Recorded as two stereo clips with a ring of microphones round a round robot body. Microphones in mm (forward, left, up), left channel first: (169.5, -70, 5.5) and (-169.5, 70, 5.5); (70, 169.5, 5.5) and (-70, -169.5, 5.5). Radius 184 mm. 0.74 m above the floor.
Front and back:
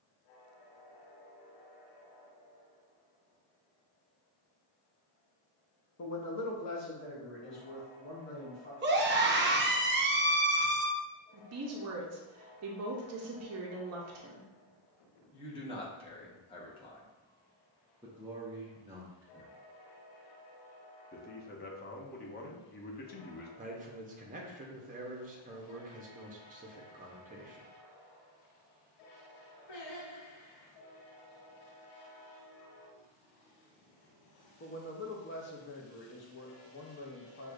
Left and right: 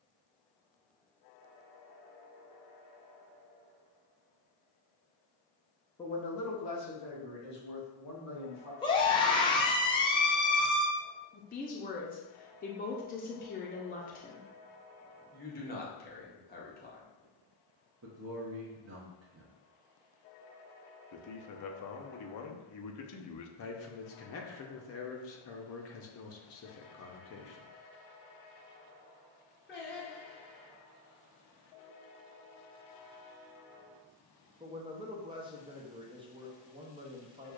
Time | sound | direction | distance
6.0 | a man speaking | 10° right | 0.6 m
8.8 | a scream | 135° left | 0.6 m
11.3 | a woman speaking | 125° left | 0.5 m
15.3 | a man speaking | 35° left | 0.7 m
18.0 | a man speaking | 125° right | 0.6 m
21.1 | a man speaking | 40° left | 0.6 m
23.6 | a man speaking | 100° left | 0.6 m
29.7 | singing | 10° left | 1.6 m
34.6 | a man speaking | 50° right | 0.6 m